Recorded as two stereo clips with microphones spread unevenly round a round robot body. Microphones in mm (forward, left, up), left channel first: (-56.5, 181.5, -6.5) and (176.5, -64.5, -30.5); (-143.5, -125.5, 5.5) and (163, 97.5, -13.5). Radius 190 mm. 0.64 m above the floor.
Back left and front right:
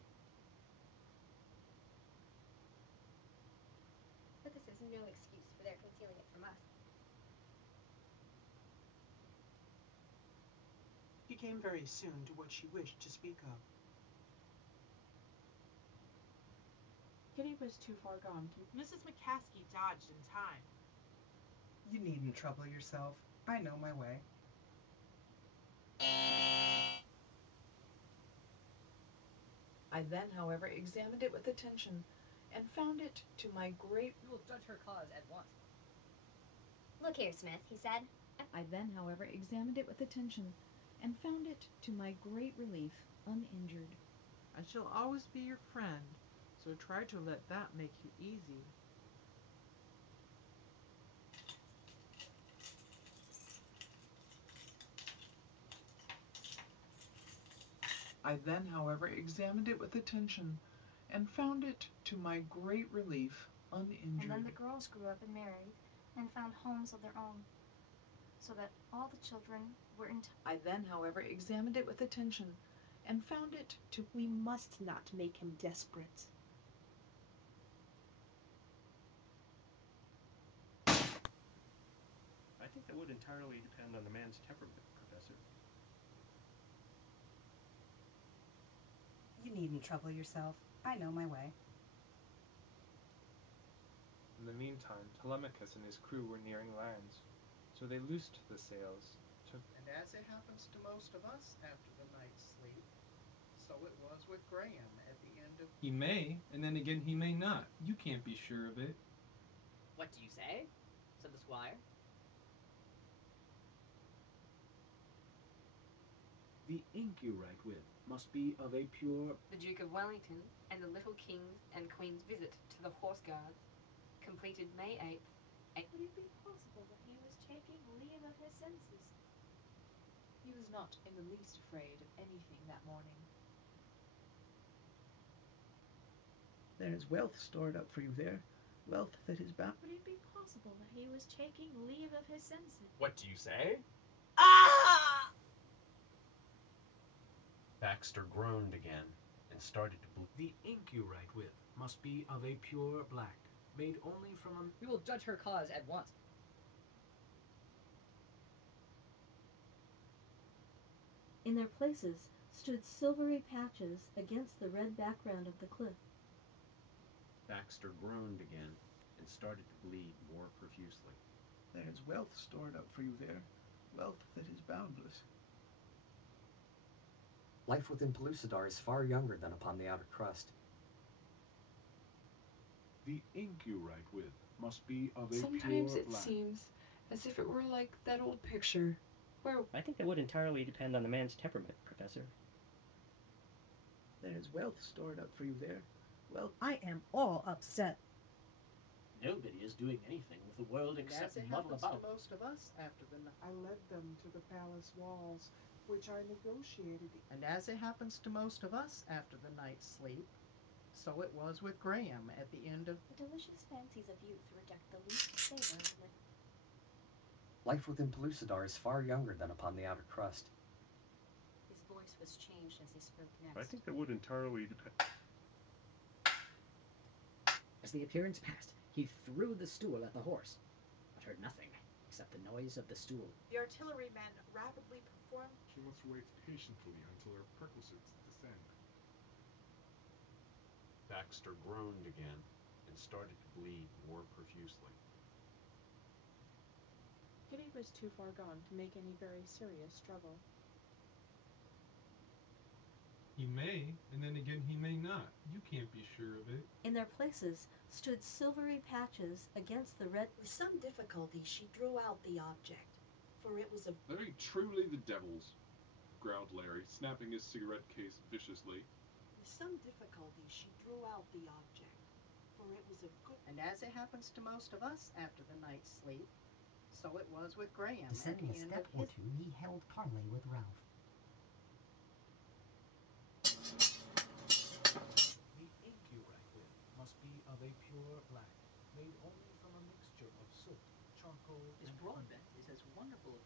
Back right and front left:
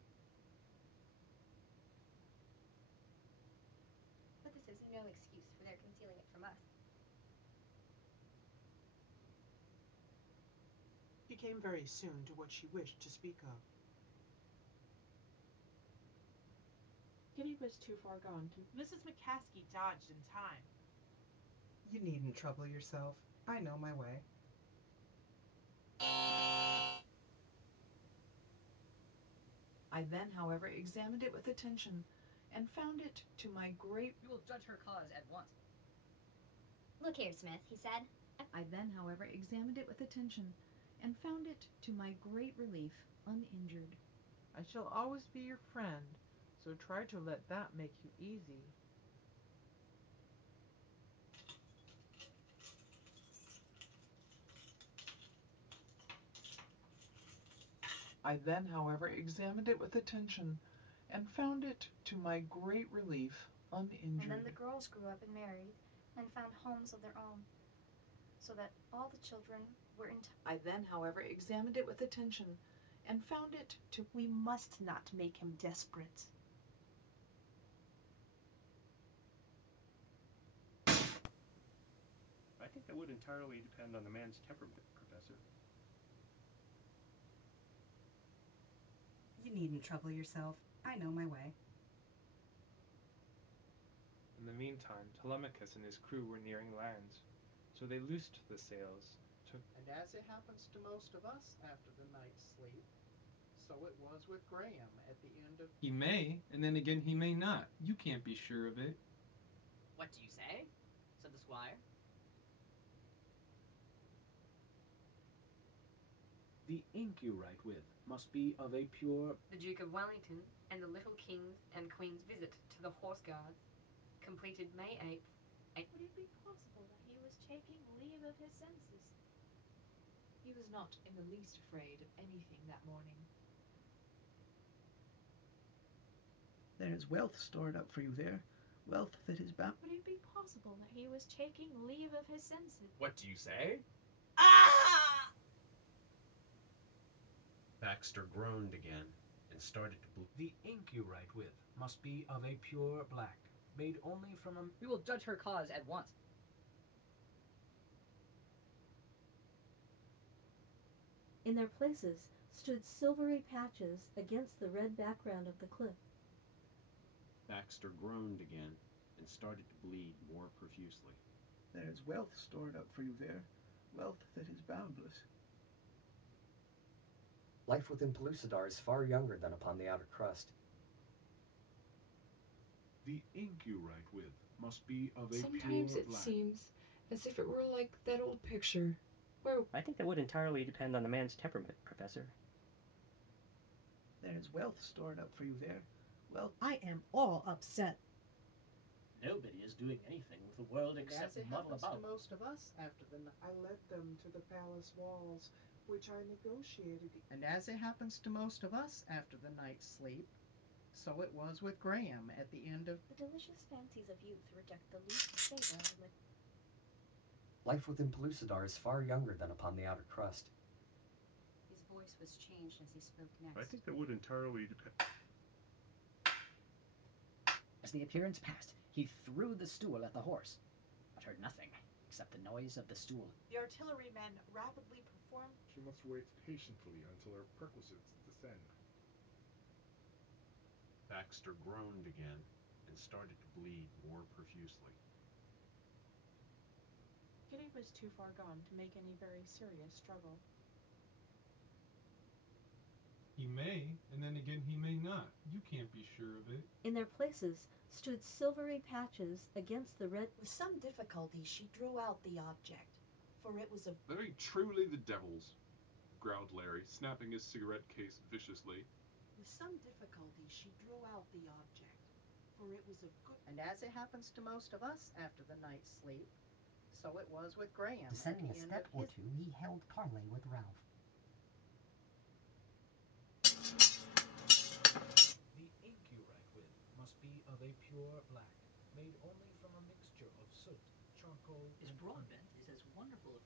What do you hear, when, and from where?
4.4 s a woman speaking: 65° left, 2 m; by 6.7 s 90° left, 3 m
11.3 s a woman speaking: 105° left, 1.9 m
17.4 s a woman speaking: 110° left, 1.6 m
18.7 s a woman speaking: 105° left, 2.0 m
21.9 s a woman speaking: 105° left, 3 m
26.0 s a buzzer: 75° left, 0.9 m
29.9 s a woman speaking: 75° left, 2.5 m
34.2 s a man speaking: 120° right, 0.9 m
37.0 s a woman speaking: 85° left, 2.5 m
38.5 s a woman speaking: 70° left, 0.6 m
44.5 s a woman speaking: 125° left, 0.6 m
51.3 s keys jangling: 120° left, 1.1 m
58.2 s a woman speaking: 105° left, 1.4 m
64.2 s a woman speaking: 95° left, 2.5 m
70.5 s a woman speaking: 90° left, 1.5 m
74.1 s a woman speaking: 15° left, 0.9 m
80.9 s a gunshot: 35° left, 0.6 m
82.6 s a man speaking: 125° left, 1.2 m
89.4 s a woman speaking: 85° left, 3.5 m
94.4 s a man speaking: 5° right, 0.7 m
99.7 s a woman speaking: 105° left, 3 m
105.8 s a man speaking: 165° right, 0.9 m
110.0 s a man speaking: 75° left, 1.7 m
116.7 s a man speaking: 40° right, 1.1 m
119.5 s a woman speaking: 95° left, 3 m
125.9 s a woman speaking: 100° left, 2.5 m
130.4 s a woman speaking: 50° left, 1.7 m
136.8 s a man speaking: straight behind, 0.6 m
139.8 s a woman speaking: straight ahead, 1.1 m
143.0 s a man speaking: 85° left, 2.5 m
144.4 s a scream: 80° left, 2 m
147.8 s a man speaking: 85° left, 3 m
150.3 s a man speaking: 100° left, 3 m
154.8 s a man speaking: 105° left, 0.9 m
161.4 s a woman speaking: 75° left, 1.2 m
167.5 s a man speaking: 155° left, 0.9 m
171.7 s a man speaking: 115° left, 1.1 m
177.7 s a man speaking: 85° left, 1.7 m
183.0 s a man speaking: 35° left, 1.2 m
185.3 s a woman speaking: 105° left, 2.5 m
189.7 s a man speaking: 30° right, 0.6 m
194.2 s a man speaking: 20° left, 1.1 m
196.6 s a woman speaking: 50° left, 0.7 m
199.2 s a man speaking: 100° left, 1.9 m
201.0 s a woman speaking: 100° left, 3.5 m
203.4 s a woman speaking: 85° left, 2 m
207.3 s a woman speaking: 165° left, 0.8 m
213.1 s a woman speaking: 65° left, 1.7 m
215.1 s a camera shutter: 10° right, 1.3 m
217.7 s a man speaking: 35° left, 1.5 m
221.7 s a woman speaking: 105° left, 2 m
223.6 s a man speaking: 45° left, 0.7 m
225.0 s a clap: 85° left, 3.5 m
227.8 s a man speaking: straight ahead, 0.7 m
233.5 s a woman speaking: 75° left, 2.5 m
235.7 s a man speaking: 120° left, 1.4 m
241.1 s a man speaking: 95° left, 3 m
247.5 s a woman speaking: 75° left, 1.5 m
253.4 s a man speaking: 80° left, 3.5 m
256.8 s a woman speaking: 125° left, 1.0 m
260.4 s a woman speaking: 75° left, 2.5 m
264.1 s a man speaking: 20° left, 1.4 m
269.4 s a woman speaking: 95° left, 3.5 m
273.5 s a woman speaking: 95° left, 2 m
278.1 s a man speaking: 95° left, 4 m
283.4 s scissors: 115° right, 0.5 m
285.5 s a man speaking: 100° left, 3 m
291.8 s a man speaking: 80° left, 4 m